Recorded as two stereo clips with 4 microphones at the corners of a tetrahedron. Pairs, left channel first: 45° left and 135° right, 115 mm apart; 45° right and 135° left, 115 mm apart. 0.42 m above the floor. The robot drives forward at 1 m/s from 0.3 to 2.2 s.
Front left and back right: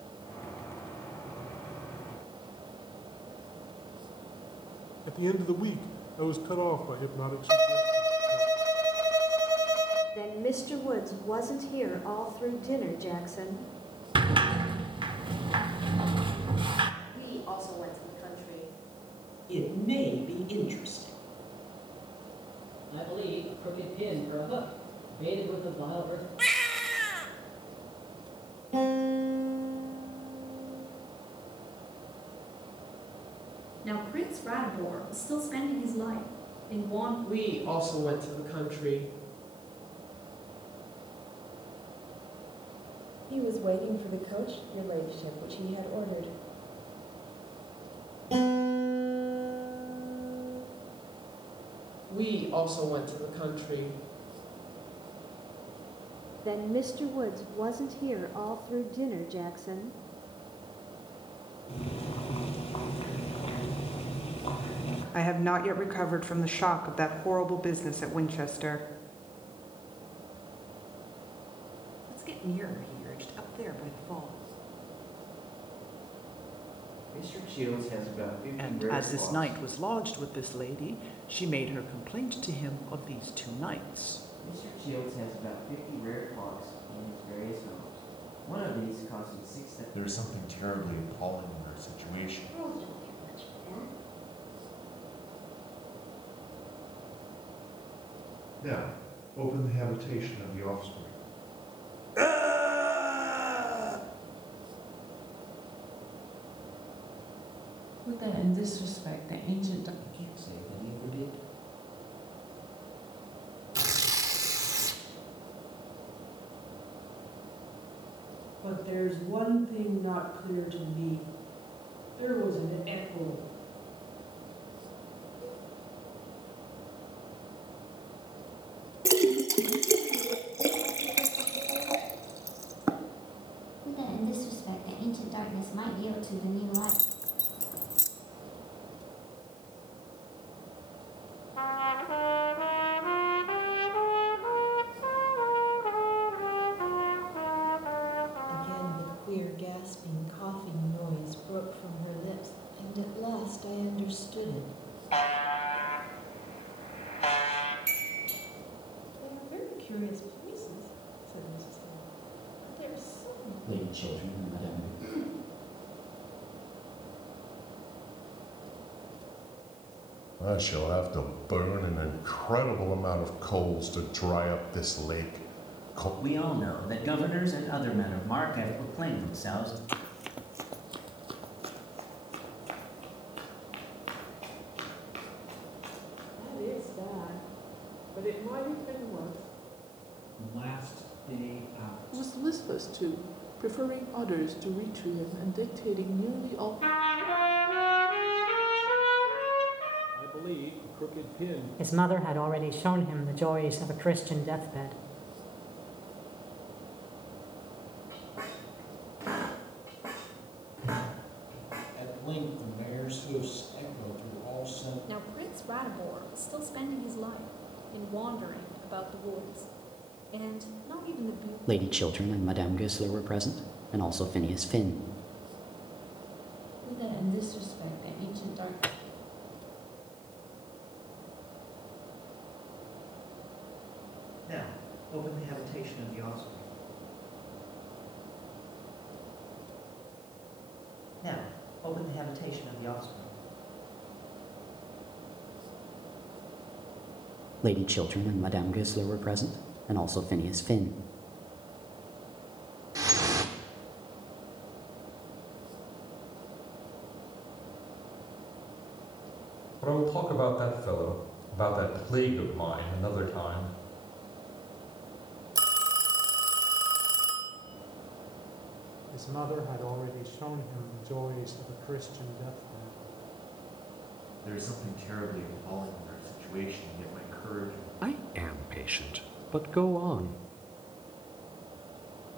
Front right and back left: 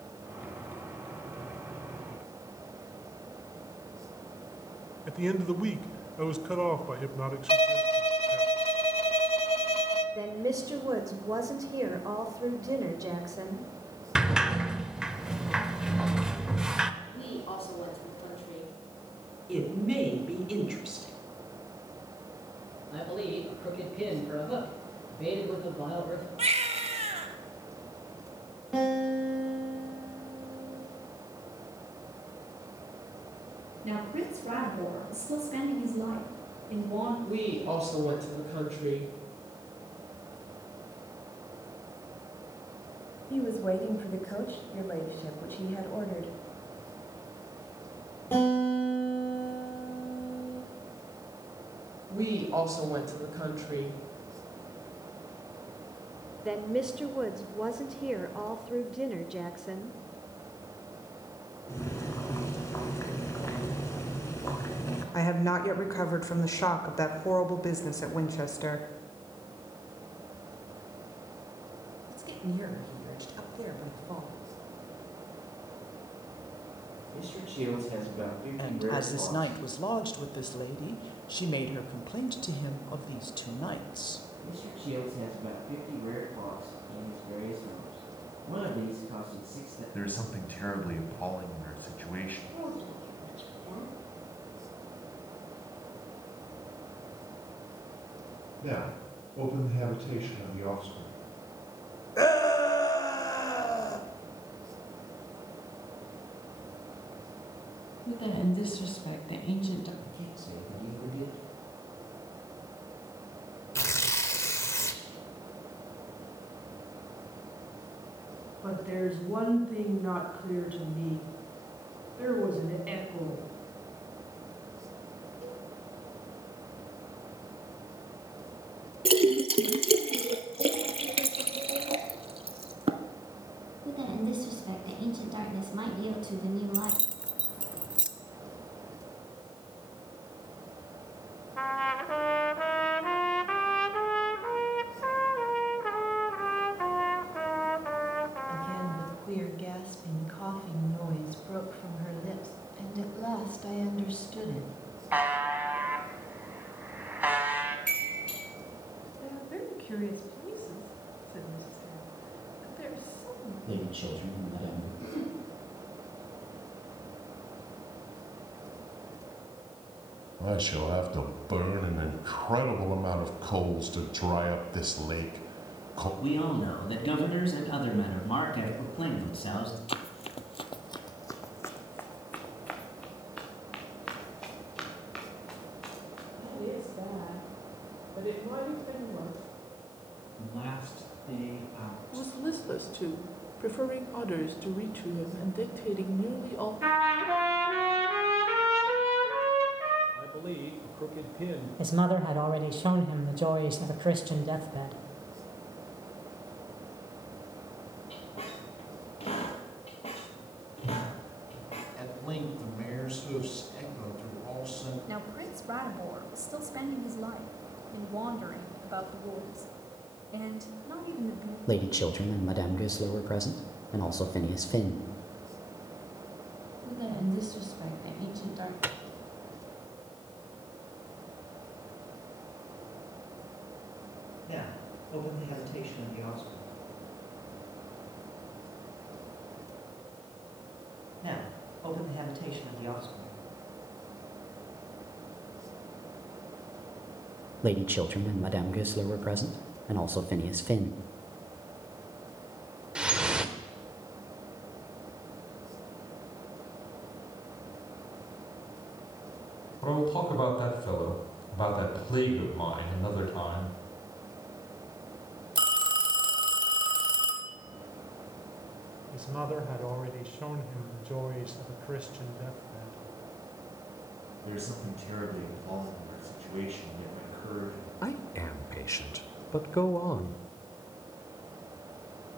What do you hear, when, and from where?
5.1 s a man speaking: 55° left, 1.1 m
7.5 s a violin: 75° right, 0.8 m
10.2 s a woman speaking: 95° left, 1.7 m
14.2 s a sliding door: 145° right, 0.7 m
17.1 s a woman speaking: 20° right, 3 m
19.5 s a woman speaking: 55° left, 4 m
22.9 s a man speaking: 140° right, 8 m
26.4 s a baby crying: 130° left, 1.2 m
28.7 s a guitar: 140° right, 8.5 m
33.8 s a woman speaking: 135° left, 5.5 m
37.2 s a woman speaking: 155° left, 7.5 m
43.3 s a woman speaking: 115° right, 2.0 m
48.3 s a guitar: 115° right, 8.5 m
52.1 s a woman speaking: 170° right, 2.5 m
56.5 s a woman speaking: 145° right, 0.8 m
61.7 s boiling: 20° left, 1.8 m
65.1 s a woman speaking: 25° right, 1.4 m
72.1 s a woman speaking: 155° left, 1.6 m
77.1 s a man speaking: 150° left, 8.5 m
78.6 s a woman speaking: 25° right, 1.2 m
84.4 s a man speaking: 115° left, 3 m
89.9 s a man speaking: 30° left, 2.5 m
92.5 s a woman speaking: 150° left, 8.5 m
98.6 s a man speaking: 160° left, 7 m
102.2 s a shout: 80° right, 1.7 m
108.1 s a woman speaking: 80° right, 2.5 m
110.0 s a man speaking: 170° right, 4 m
113.8 s tearing paper: 90° right, 0.9 m
118.6 s a woman speaking: 150° right, 3.5 m
125.4 s a cowbell: 150° left, 9 m
129.1 s a splash: 165° left, 0.8 m
133.8 s a woman speaking: 90° left, 3 m
136.7 s keys jangling: 65° left, 0.7 m
141.6 s a trumpet: 35° left, 0.9 m
148.5 s a woman speaking: 30° left, 2 m
155.1 s a buzzer: 60° left, 1.3 m
157.9 s a chime: 125° right, 9.5 m
159.2 s a woman speaking: 30° left, 2.5 m
163.7 s a man speaking: 170° left, 6.5 m
165.0 s throat clearing: 90° right, 6.5 m
170.4 s a man speaking: 95° left, 1.8 m
176.2 s a man speaking: 15° right, 3 m
179.9 s running footsteps: 20° right, 0.8 m; by 186.3 s 130° right, 5.5 m
186.4 s a woman speaking: 165° left, 2.0 m
190.4 s a man speaking: 120° right, 9 m
192.1 s a woman speaking: 105° right, 1.4 m
196.8 s a trumpet: 70° left, 4 m
200.1 s a man speaking: 175° right, 1.3 m
201.8 s a man speaking: 155° left, 1.2 m
208.1 s a squeak: 70° right, 2.5 m
212.0 s a man speaking: 40° left, 3.5 m
215.1 s a woman speaking: 170° right, 1.5 m
221.7 s a man speaking: 55° right, 1.1 m
226.8 s a woman speaking: 175° right, 2.5 m
228.8 s a microwave: 100° left, 0.6 m
234.5 s a man speaking: 70° right, 6 m
241.2 s a man speaking: 95° left, 3 m
247.6 s a man speaking: 175° right, 1.0 m
252.9 s dripping: 150° right, 1.0 m
259.8 s a man speaking: 5° right, 3 m
265.6 s a phone ringing: 170° left, 1.3 m
269.1 s a man speaking: 150° right, 1.6 m
274.4 s a man speaking: 150° left, 4 m
278.0 s a man speaking: 65° right, 0.8 m